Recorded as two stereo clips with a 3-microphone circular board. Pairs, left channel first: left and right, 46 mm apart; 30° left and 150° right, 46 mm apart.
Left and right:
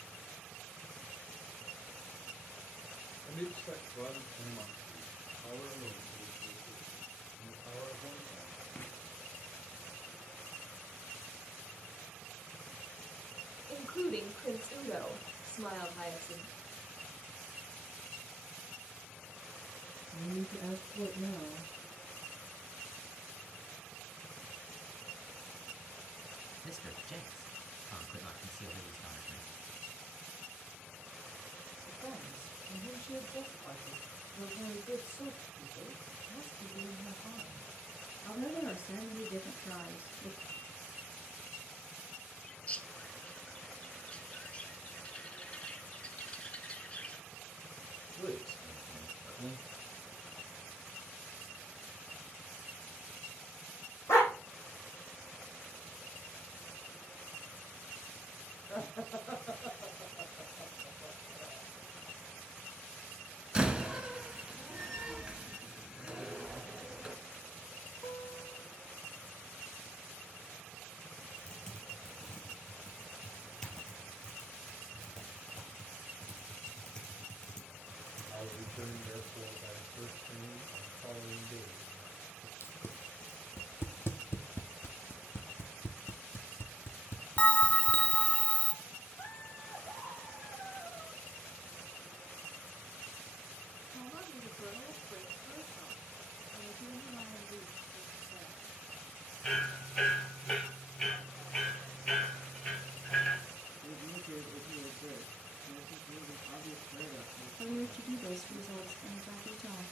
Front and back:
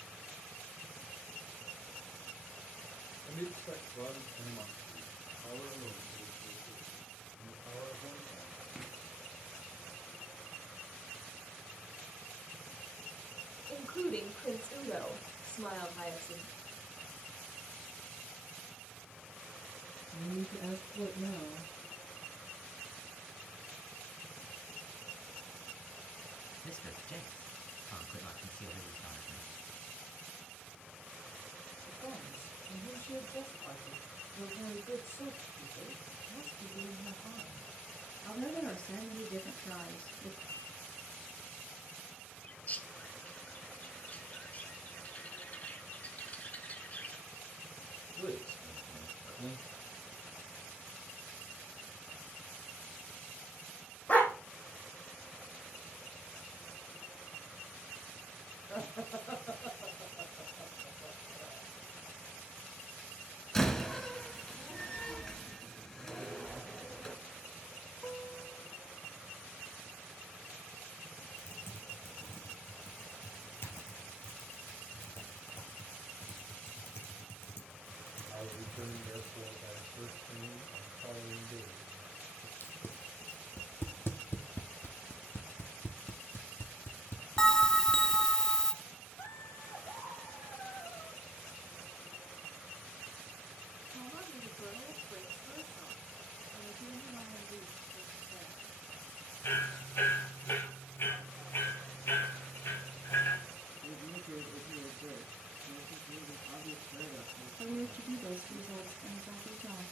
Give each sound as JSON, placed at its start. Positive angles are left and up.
{"t": 3.3, "sound": "a man speaking", "azimuth_deg": 40, "distance_m": 1.7}
{"t": 8.8, "sound": "writing", "azimuth_deg": 125, "distance_m": 1.1}
{"t": 13.7, "sound": "a woman speaking", "azimuth_deg": 50, "distance_m": 1.7}
{"t": 20.1, "sound": "a woman speaking", "azimuth_deg": 35, "distance_m": 3.5}
{"t": 26.6, "sound": "a man speaking", "azimuth_deg": 5, "distance_m": 1.3}
{"t": 31.9, "sound": "a woman speaking", "azimuth_deg": 45, "distance_m": 5.0}
{"t": 38.2, "sound": "a woman speaking", "azimuth_deg": 85, "distance_m": 2.5}
{"t": 40.5, "sound": "dishes clattering", "azimuth_deg": 65, "distance_m": 2.5}
{"t": 42.4, "sound": "a bird", "azimuth_deg": 45, "distance_m": 0.6}
{"t": 48.2, "sound": "a man speaking", "azimuth_deg": 35, "distance_m": 1.8}
{"t": 54.1, "sound": "a dog barking", "azimuth_deg": 85, "distance_m": 2.5}
{"t": 58.7, "sound": "laughter", "azimuth_deg": 40, "distance_m": 1.8}
{"t": 63.5, "sound": "a door slam", "azimuth_deg": -35, "distance_m": 1.0}
{"t": 68.0, "sound": "a guitar", "azimuth_deg": 115, "distance_m": 1.2}
{"t": 71.4, "sound": "typing on a keyboard", "azimuth_deg": 20, "distance_m": 2.5}
{"t": 78.3, "sound": "a man speaking", "azimuth_deg": -155, "distance_m": 2.0}
{"t": 82.6, "sound": "tape being pulled", "azimuth_deg": 60, "distance_m": 1.0}
{"t": 87.4, "sound": "a bell", "azimuth_deg": 95, "distance_m": 0.6}
{"t": 89.2, "sound": "laughter", "azimuth_deg": 45, "distance_m": 5.0}
{"t": 93.9, "sound": "a woman speaking", "azimuth_deg": 95, "distance_m": 1.5}
{"t": 99.4, "sound": "hammering", "azimuth_deg": 20, "distance_m": 1.4}
{"t": 103.8, "sound": "a man speaking", "azimuth_deg": -130, "distance_m": 2.0}
{"t": 107.6, "sound": "a woman speaking", "azimuth_deg": 180, "distance_m": 1.7}